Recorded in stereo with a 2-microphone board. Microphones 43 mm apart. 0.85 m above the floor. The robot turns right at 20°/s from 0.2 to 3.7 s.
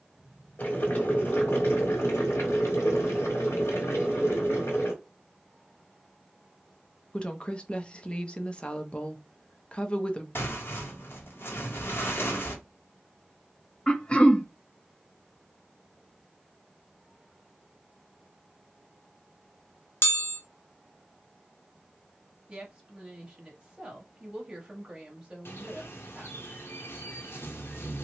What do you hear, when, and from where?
0.6 s boiling: 45° left, 1.4 m; by 4.9 s 110° left, 1.4 m
7.1 s a woman speaking: 20° left (ahead or behind), 0.5 m
10.3 s tearing paper: 55° left (ahead or behind), 0.9 m
13.9 s throat clearing: 20° left (ahead or behind), 0.5 m
20.0 s a chime: 55° left (ahead or behind), 0.7 m
22.5 s a woman speaking: 20° right (ahead or behind), 1.3 m
25.4 s a bird: 70° left (ahead or behind), 0.8 m